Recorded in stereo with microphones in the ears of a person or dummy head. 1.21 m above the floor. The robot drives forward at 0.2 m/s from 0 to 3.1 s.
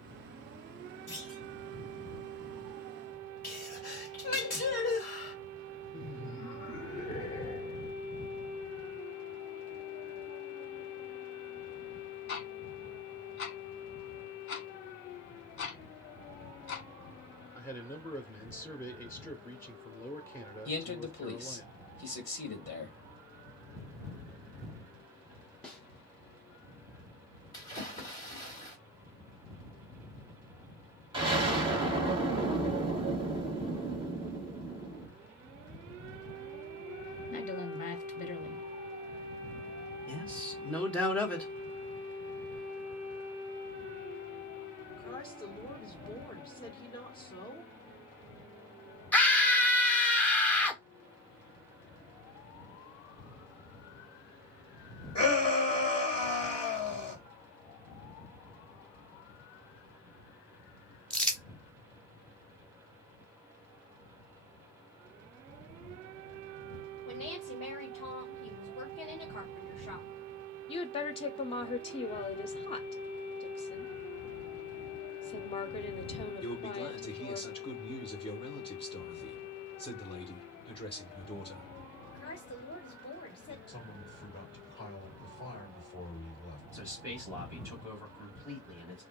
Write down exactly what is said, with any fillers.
Had a number of men survey a strip reaching from Lower Canada. He entered the police. Carolina. He succeeded there. Magdalene laughed bitterly. Yes, no doubt of it. Christ the Lord is born, said he not so? When Nancy married Tom, he was working in a carpenter shop. You had better take Mama her tea while it is hot, Dixon, said Margaret in a tone of You'll be glad to hear such good news of your relatives, Dorothy, said the lady, addressing her daughter. Christ the Lord is born, said... Someone forgot to pile up the fire before we left. So Space Lobby took over completely, and it's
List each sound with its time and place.
1.1 s a clunk: 35° left (ahead or behind), 1.7 m; by 1.4 s 30° left (ahead or behind), 1.8 m
3.4 s a sneeze: 45° left (ahead or behind), 1.6 m
5.9 s laughter: 25° left (ahead or behind), 0.6 m
12.3 s ticking: 55° left (ahead or behind), 0.9 m
17.6 s a man speaking: 15° left (ahead or behind), 0.6 m
20.6 s a man speaking: 50° left (ahead or behind), 1.2 m
25.6 s a snare drum: 5° left (ahead or behind), 0.9 m
27.5 s a splash: 20° left (ahead or behind), 1.4 m
31.1 s an explosion: 25° right (ahead or behind), 1.0 m
37.3 s a woman speaking: 40° left (ahead or behind), 0.6 m
40.1 s a man speaking: 10° left (ahead or behind), 0.9 m
45.0 s a woman speaking: 20° left (ahead or behind), 1.1 m
49.1 s a scream: 10° left (ahead or behind), 0.6 m
55.1 s a shout: 35° left (ahead or behind), 2.0 m
61.1 s crumpling: 5° left (ahead or behind), 0.6 m
67.0 s a woman speaking: 30° left (ahead or behind), 1.3 m
70.7 s a woman speaking: 30° left (ahead or behind), 0.5 m
76.4 s a man speaking: 30° left (ahead or behind), 1.0 m
82.1 s a woman speaking: 25° left (ahead or behind), 1.9 m
83.7 s a man speaking: 25° left (ahead or behind), 2 m
86.7 s a man speaking: 15° right (ahead or behind), 1.5 m